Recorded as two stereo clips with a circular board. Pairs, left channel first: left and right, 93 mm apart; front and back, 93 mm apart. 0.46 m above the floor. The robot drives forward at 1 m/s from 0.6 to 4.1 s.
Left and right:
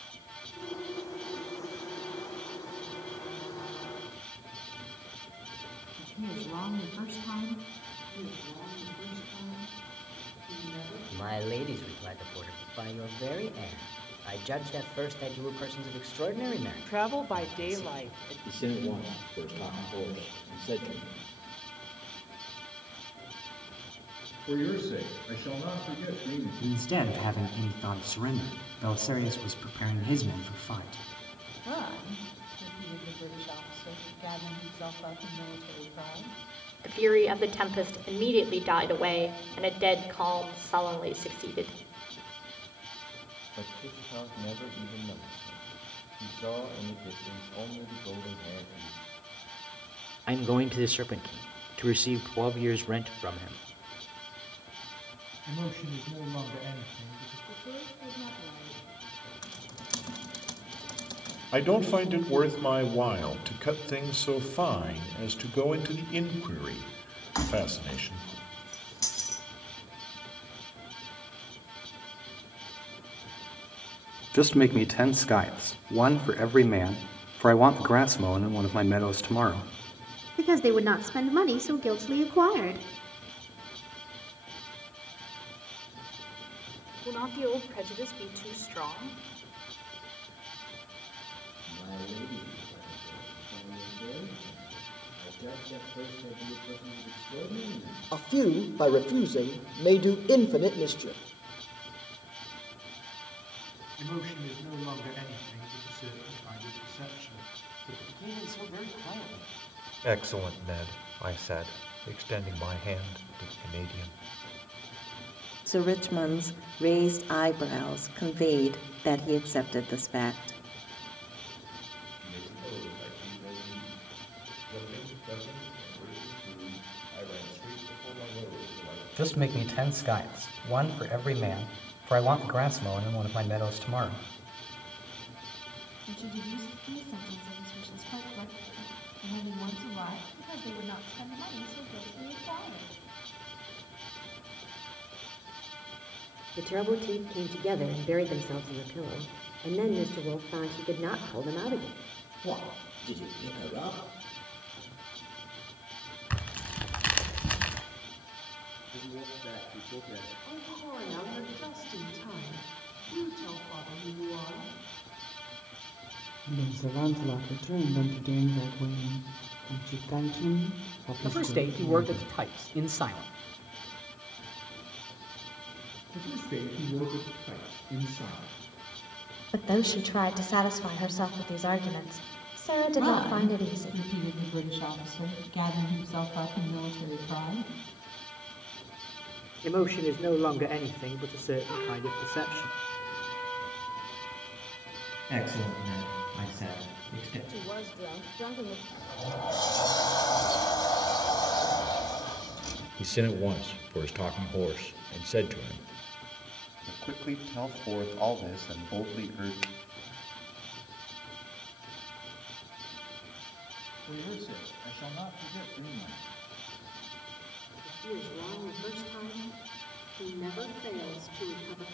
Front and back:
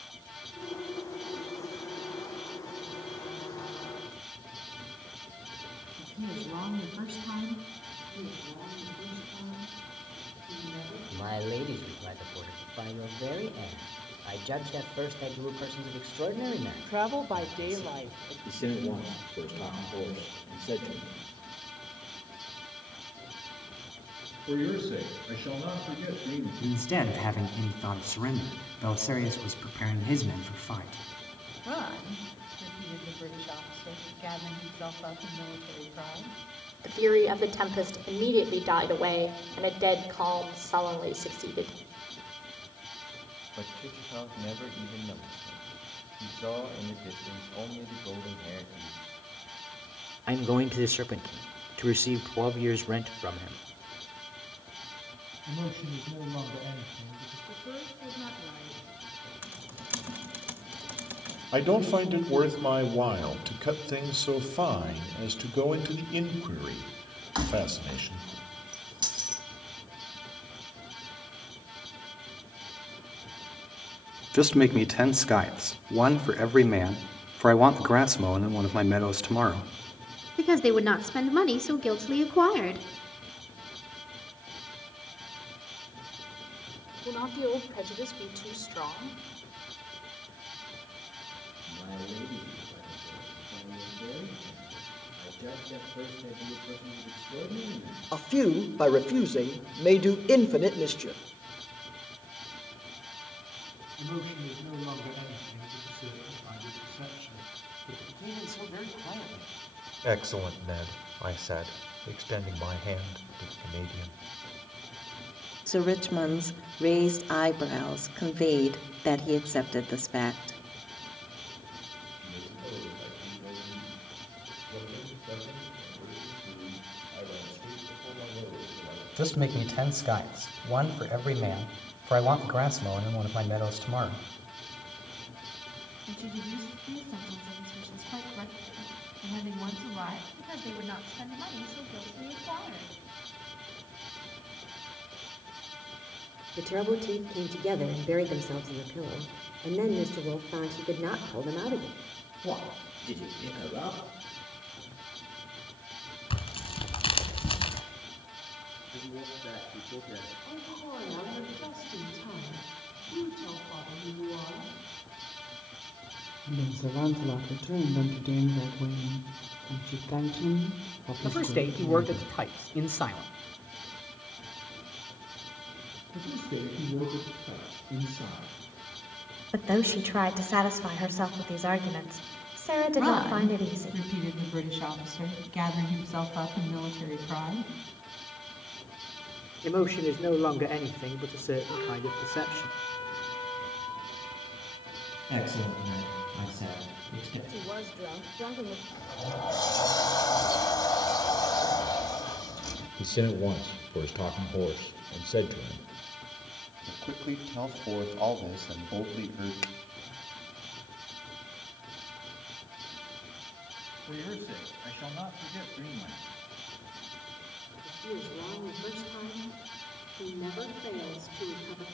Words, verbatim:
It was wrong the first time. It was wrong the first time. He never. My ladies, replied the porter, by your very hand, I judge that first I drew persons of extraordinary merit. Travel by daylight. He sent at once for his top horse and said to me, for your sake, I shall not forget dreaming. Instead of having any thought of surrender, Belisarius was preparing his men for fight. Fun, repeated the British officer, gathering himself up in military pride. The fury of the tempest immediately died away, and a dead calm sullenly succeeded. But Chichikov never even noticed him. He saw in the distance only the golden-haired youth. I am going to the Serpent King to receive twelve years' rent from him. Emotion is no longer anything because the first was not right. I don't find it worth my while to cut things so fine as to go into the inquiry. Fascination. Just make me ten scythes, one for every man, for I want the grass mown in one of my meadows tomorrow. Because they would not spend money so guiltily acquired. Will not the old prejudice be too strong? My lady, I judge that first I do a person with extraordinary. A few, by refusing, may do infinite mischief. Emotion is no longer anything but a certain kind of perception. But he came in so very quietly. Excellent, Ned, I said, extending my hand to the Canadian. Sir Richmond's raised eyebrows conveyed that he accepted this fact. You may suppose I paid no heed. Jumping, jumping, and bursting through, I ran straight before my nose till I... Just make me ten scythes, one for every man, for I want the grass mown in one of my meadows tomorrow. And she deduced the assumptions which was quite correct to her, and having once arrived, because they would not spend money so guiltily acquired. The terrible teeth came together and buried themselves in the pillow, and then Mister Wolf found he could not pull them out again. What? Did you pick her up? He walked back before bed. Oh, Coriel, you're just in time. Do tell Father who you are. And then Sir Lancelot returned unto Dame Bragwaine, and she thanked him of his The first day he worked at the types, in silence. The first day he worked at the types, in silence. But though she tried to satisfy herself with these arguments, Sarah did not find it easy. Repeated the British officer, gathering himself up in military pride. Emotion is no longer anything but a certain kind of perception. Excellent, Ned, I said. She was drunk, drunken with... He sent at once for his talking horse, and said to him, quickly tell forth all this, and boldly urge... For your sake, I shall not forget Greenland. If he is wrong the first time, he never fails to recover.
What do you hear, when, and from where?
6.0 s a woman speaking: 155° left, 4 m
7.9 s a woman speaking: 170° left, 9.5 m
11.1 s a man speaking: straight behind, 1.8 m
16.9 s a woman speaking: 170° left, 1.2 m
18.4 s a man speaking: 65° left, 6.5 m
24.5 s a man speaking: 145° left, 8 m
26.6 s a man speaking: 60° left, 3 m
31.6 s a woman speaking: 75° left, 3 m
36.8 s a woman speaking: 160° right, 1.5 m
43.6 s a man speaking: 85° left, 2 m
50.3 s a man speaking: 150° right, 0.8 m
55.5 s a man speaking: 145° right, 4 m
57.5 s a woman speaking: 90° left, 5.5 m
59.4 s typing on a keyboard: 115° left, 2 m
61.5 s a man speaking: 165° left, 2.0 m
67.3 s keys jangling: 140° left, 2 m
74.3 s a man speaking: 115° left, 1.0 m
80.4 s a woman speaking: 80° right, 1.2 m
87.0 s a woman speaking: 30° left, 1.2 m
91.7 s a man speaking: 130° left, 8.5 m
98.1 s a man speaking: 85° left, 1.3 m
104.0 s a man speaking: straight behind, 3.5 m
108.1 s a man speaking: 55° left, 2.5 m
110.0 s a man speaking: 150° right, 1.4 m
115.7 s a woman speaking: 60° left, 0.9 m
122.2 s a man speaking: 170° right, 9 m
129.2 s a man speaking: 155° right, 2 m
136.1 s a woman speaking: 105° left, 4.5 m
140.4 s a woman speaking: 110° left, 3.5 m
146.6 s a woman speaking: 155° right, 1.4 m
152.4 s a man speaking: 100° left, 8.5 m
156.3 s tearing paper: 15° left, 1.6 m
158.9 s a man speaking: 65° left, 4.5 m
160.4 s a woman speaking: 45° left, 5.5 m
166.5 s a woman speaking: 55° left, 1.5 m
171.2 s a man speaking: 55° right, 0.8 m
176.1 s a man speaking: 155° right, 7.5 m
179.5 s a woman speaking: 120° left, 2.5 m
183.0 s a woman speaking: 95° left, 4 m
189.6 s a man speaking: 45° left, 1.2 m
191.7 s a trumpet: 20° left, 4 m
195.3 s a man speaking: 160° right, 8.5 m
197.5 s a woman speaking: 130° left, 2 m
198.9 s a sliding door: 45° left, 0.8 m
203.0 s a man speaking: 5° left, 1.9 m
206.9 s a man speaking: 165° left, 2.5 m
209.6 s a finger snap: 10° left, 0.7 m
214.1 s a man speaking: 110° left, 3.5 m
217.8 s a woman speaking: 50° left, 6.5 m